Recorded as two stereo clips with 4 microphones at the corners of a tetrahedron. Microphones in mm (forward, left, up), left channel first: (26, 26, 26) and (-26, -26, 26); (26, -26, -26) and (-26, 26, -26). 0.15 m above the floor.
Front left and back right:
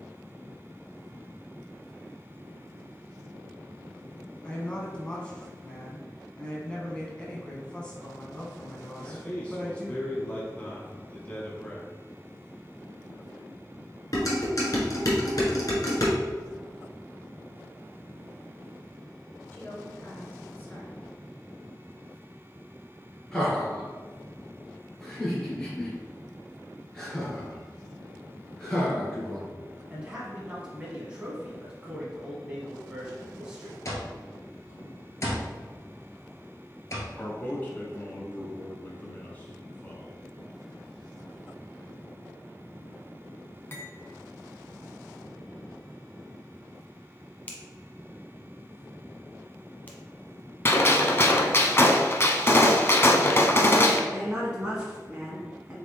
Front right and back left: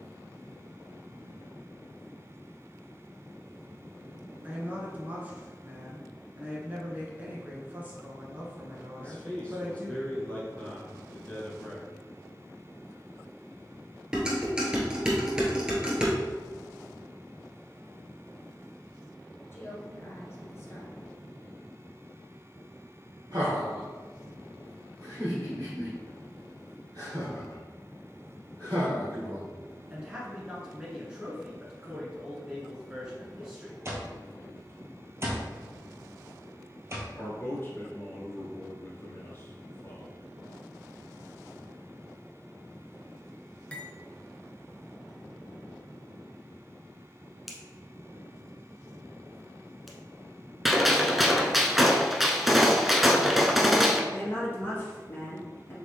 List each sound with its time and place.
4.4 s a woman speaking: 105° left, 1.4 m
9.0 s a man speaking: 5° left, 1.6 m
14.1 s dishes clattering: 60° left, 1.3 m
19.5 s a woman speaking: 10° right, 1.7 m
23.3 s laughter: 120° left, 1.8 m
29.9 s a man speaking: straight behind, 1.1 m
33.9 s an alarm clock: 85° left, 1.3 m
37.2 s a man speaking: 10° right, 1.3 m
43.7 s cutlery clinking: 20° left, 0.7 m
47.5 s a finger snap: 50° left, 0.8 m
50.6 s a gunshot: 50° left, 0.6 m
54.1 s a woman speaking: 65° right, 1.5 m